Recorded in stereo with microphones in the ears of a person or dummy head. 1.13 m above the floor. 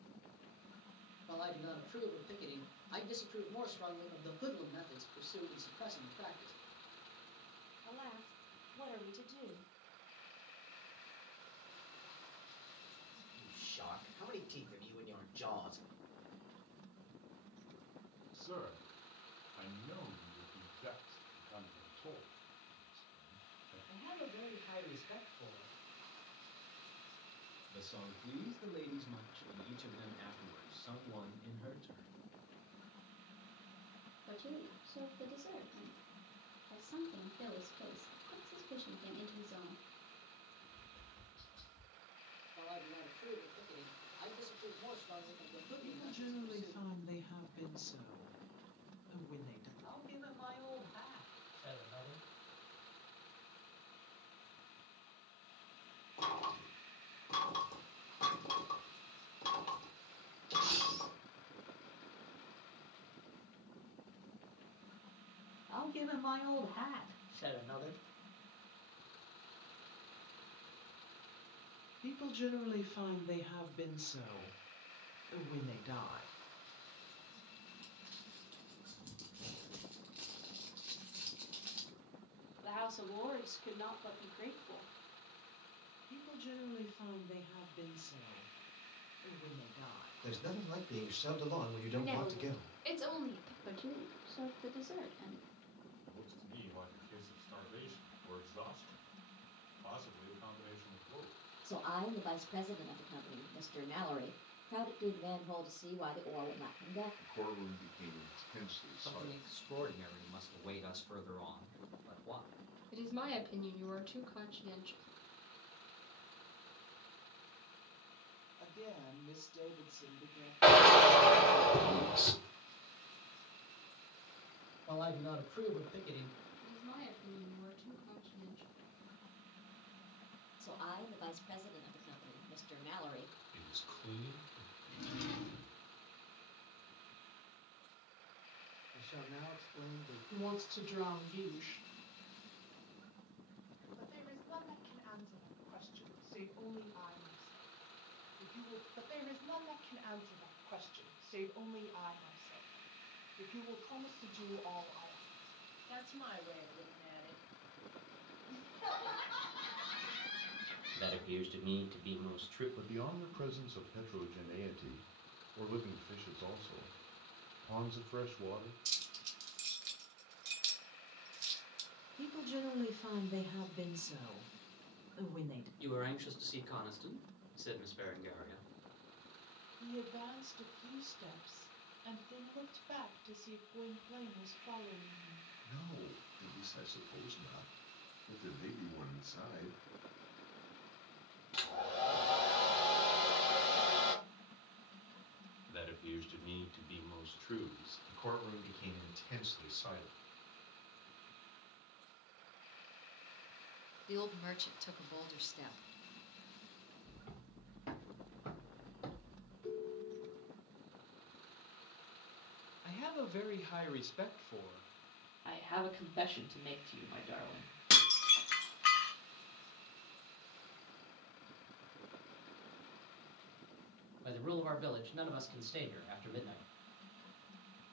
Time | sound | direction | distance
1.3 | a man speaking | 25° left (ahead or behind) | 1.4 m
7.8 | a woman speaking | 30° left (ahead or behind) | 1.3 m
13.4 | a man speaking | 10° left (ahead or behind) | 1.5 m
18.3 | a man speaking | 20° right (ahead or behind) | 0.6 m
23.9 | a man speaking | 65° left (ahead or behind) | 1.4 m
27.7 | a man speaking | centre (ahead or behind) | 0.9 m
34.2 | a woman speaking | 20° right (ahead or behind) | 0.8 m
40.7 | tapping | centre (ahead or behind) | 1.3 m
42.6 | a man speaking | 30° right (ahead or behind) | 1.1 m
45.8 | a woman speaking | 55° left (ahead or behind) | 0.7 m
49.8 | a man speaking | 10° left (ahead or behind) | 1.8 m
56.2 | knocking | 45° left (ahead or behind) | 1.3 m
60.5 | a dropped coin | 30° right (ahead or behind) | 0.7 m
65.7 | a man speaking | 10° left (ahead or behind) | 1.0 m
72.0 | a woman speaking | 55° left (ahead or behind) | 0.7 m
77.8 | crumpling | 5° right (ahead or behind) | 0.6 m
82.6 | a woman speaking | 35° left (ahead or behind) | 0.8 m
86.1 | a woman speaking | 50° left (ahead or behind) | 0.7 m
90.2 | a man speaking | 35° left (ahead or behind) | 1.4 m
91.9 | a woman speaking | 5° left (ahead or behind) | 1.4 m
93.6 | a woman speaking | 5° left (ahead or behind) | 0.7 m
96.0 | a man speaking | 20° right (ahead or behind) | 1.4 m
101.6 | a woman speaking | 35° left (ahead or behind) | 0.9 m
107.2 | a man speaking | 40° left (ahead or behind) | 1.0 m
109.0 | a man speaking | 5° left (ahead or behind) | 0.7 m
112.9 | a woman speaking | 5° right (ahead or behind) | 1.4 m
118.6 | a woman speaking | 30° left (ahead or behind) | 1.7 m
120.6 | a drill | 5° left (ahead or behind) | 0.9 m
124.9 | a man speaking | 10° left (ahead or behind) | 1.8 m
126.6 | a woman speaking | 15° left (ahead or behind) | 1.8 m
130.6 | a woman speaking | 30° left (ahead or behind) | 0.7 m
133.5 | a man speaking | 65° left (ahead or behind) | 1.5 m
134.9 | a drawer | 60° left (ahead or behind) | 0.7 m
138.9 | a man speaking | 35° left (ahead or behind) | 1.5 m
140.3 | a woman speaking | 45° left (ahead or behind) | 1.5 m
144.0 | a woman speaking | 10° left (ahead or behind) | 1.7 m
149.0 | a woman speaking | 35° right (ahead or behind) | 0.6 m
155.9 | a woman speaking | 35° right (ahead or behind) | 1.2 m
158.5 | laughter | 25° left (ahead or behind) | 0.7 m
160.9 | a man speaking | 65° right (ahead or behind) | 0.6 m
162.8 | a man speaking | 45° right (ahead or behind) | 0.5 m
168.8 | keys jangling | 70° right (ahead or behind) | 0.7 m
172.2 | a woman speaking | 15° right (ahead or behind) | 0.6 m
175.8 | a man speaking | 55° left (ahead or behind) | 1.2 m
179.8 | a woman speaking | 30° right (ahead or behind) | 0.7 m
185.6 | a man speaking | 70° left (ahead or behind) | 1.4 m
191.5 | a hair dryer | 30° left (ahead or behind) | 1.0 m
195.7 | a man speaking | 25° left (ahead or behind) | 0.8 m
198.1 | a man speaking | 20° left (ahead or behind) | 1.7 m
204.1 | a woman speaking | 60° left (ahead or behind) | 0.6 m
207.1 | footsteps | 50° left (ahead or behind) | 1.6 m
209.6 | a ringtone | 10° left (ahead or behind) | 1.8 m
212.8 | a man speaking | 55° left (ahead or behind) | 0.6 m
215.4 | a woman speaking | 30° left (ahead or behind) | 0.6 m
217.9 | dishes clattering | 65° left (ahead or behind) | 0.6 m
224.2 | a man speaking | 55° right (ahead or behind) | 1.2 m